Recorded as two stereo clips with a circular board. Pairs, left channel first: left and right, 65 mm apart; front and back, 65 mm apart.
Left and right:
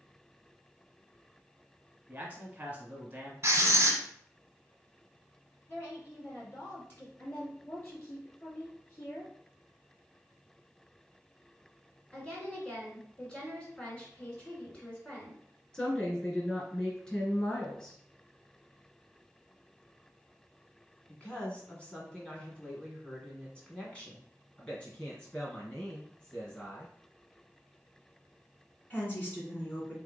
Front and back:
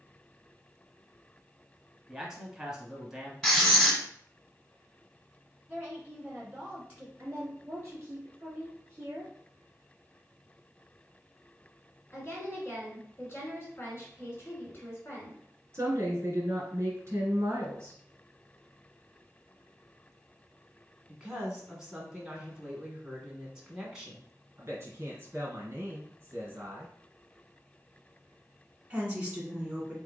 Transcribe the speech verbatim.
The accident cast a little damp. There ain't even a dog to get, and then won't you keep it for me, here? Again and again, the generous French pays tribute to his friend. Some days they did not make ten miles. Because of something I have lately heard in its connection. I bet you can't spell my name, says I. Pansy stood in the open.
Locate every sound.
2.1 s a man speaking: 105° right, 1.2 m
3.4 s writing: 80° right, 1.4 m
5.7 s a woman speaking: 120° left, 2.0 m
7.2 s a woman speaking: 135° left, 2.5 m
12.1 s a woman speaking: 25° left, 1.9 m
15.7 s a woman speaking: 160° left, 1.9 m
21.1 s a woman speaking: 125° left, 1.3 m
24.6 s a man speaking: 150° left, 2 m
28.9 s a woman speaking: 125° left, 1.6 m